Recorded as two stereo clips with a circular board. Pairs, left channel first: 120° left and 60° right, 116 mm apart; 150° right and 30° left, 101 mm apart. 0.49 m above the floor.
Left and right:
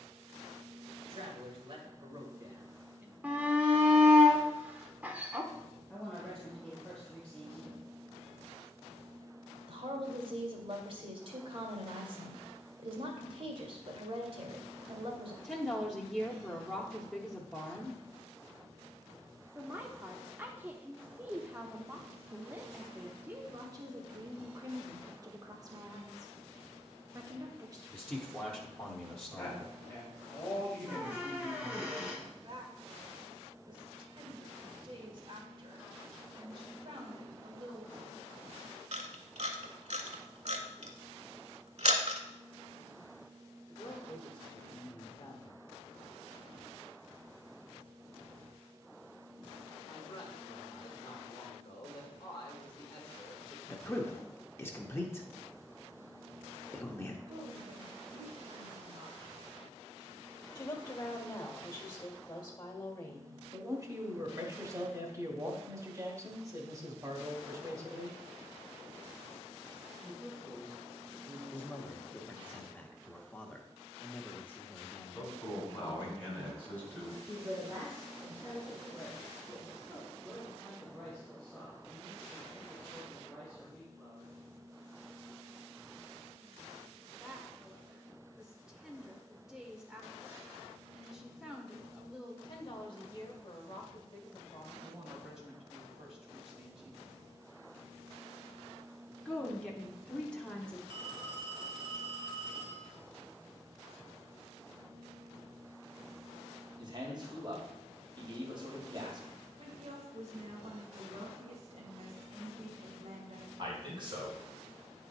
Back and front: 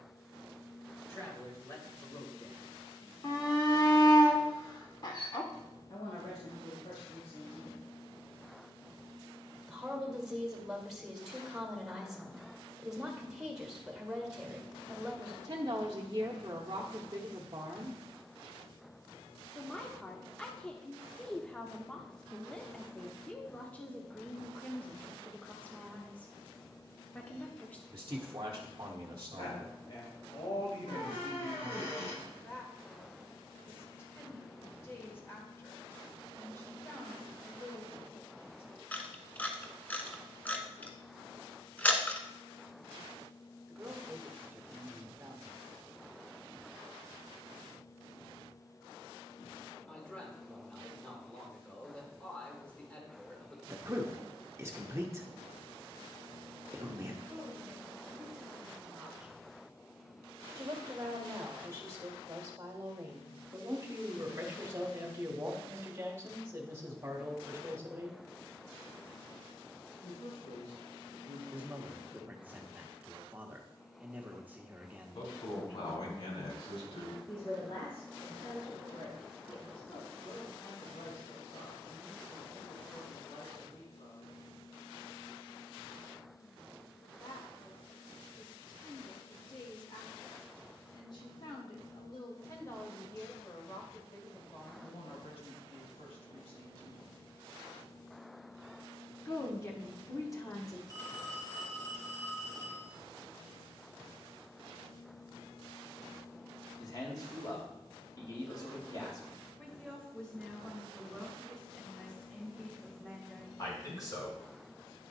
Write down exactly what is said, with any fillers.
Travelers left the road deck. I want to arrest them for the first disease. The horrible disease of leprosy is too common in Iceland. It is not contagious, but hereditary, and lepers... Ten dollars a year for a rock as big as a barn? For my part, I can't conceive how the fox can live as the few blotches of green and crimson drifted across my eyes. My conductors. His teeth flashed upon me in a snarl. And all the days after, and she found a little The proof is complete. It'll live. She looked around now as she stood close by Lorraine. But won't you refresh yourself after your walk, Mister Jackson? Said Missus Bartle persuasively. His mother was sent back to her father and never would see her again. Social plowing annexes to. These were the last terrible words. Go and get me three times a His hands flew up. He gave a sort of gasp. Fritjof was now one of the wealthiest and most envied of landowners. I think so.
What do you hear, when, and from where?
1.0 s a man speaking: 85° right, 2 m; by 3.1 s 135° right, 1.5 m
3.2 s a shout: 130° right, 0.9 m
5.9 s a woman speaking: 160° right, 1.9 m
9.7 s a woman speaking: 55° right, 1.9 m
15.4 s a woman speaking: 40° left, 0.9 m
19.6 s a woman speaking: 90° right, 0.7 m
23.5 s a woman speaking: 85° right, 0.9 m
27.9 s a man speaking: 45° left, 0.9 m
29.4 s a man speaking: 175° right, 2 m
30.9 s a squeak: 145° right, 4 m
32.2 s a woman speaking: 90° right, 2 m
38.9 s a camera shutter: 75° right, 0.9 m
43.7 s a man speaking: 90° left, 1.5 m
49.9 s a man speaking: 140° left, 1.7 m
53.7 s a man speaking: 65° left, 0.8 m
57.3 s a woman speaking: 45° right, 2.0 m
60.5 s a woman speaking: 80° left, 1.6 m
63.5 s a man speaking: 20° right, 1.4 m
70.0 s a man speaking: 145° right, 3.5 m
71.5 s a man speaking: 70° left, 1.0 m
75.2 s a man speaking: 170° right, 4 m
77.3 s a woman speaking: 135° right, 4 m
80.2 s a man speaking: 155° right, 3.5 m
87.0 s a woman speaking: 145° right, 1.5 m
92.4 s a woman speaking: 160° left, 1.8 m
94.8 s a woman speaking: 145° right, 3.5 m
99.2 s a woman speaking: 165° right, 1.2 m
100.9 s a phone ringing: 105° right, 2.5 m
106.8 s a man speaking: 105° right, 2.5 m
109.6 s a woman speaking: 65° right, 2 m
113.6 s a man speaking: 100° right, 2.5 m